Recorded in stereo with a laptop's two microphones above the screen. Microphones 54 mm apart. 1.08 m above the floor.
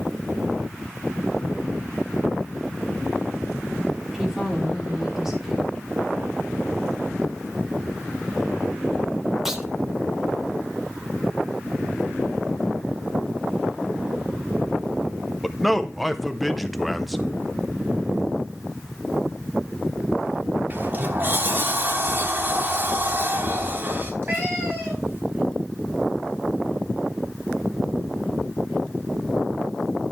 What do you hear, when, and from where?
4.1 s a woman speaking: 10° right (ahead or behind), 2.5 m
9.4 s a clunk: 10° right (ahead or behind), 1.0 m
15.4 s a man speaking: centre (ahead or behind), 0.6 m
20.7 s a sliding door: 40° right (ahead or behind), 1.0 m
24.2 s a cat meowing: 45° right (ahead or behind), 4 m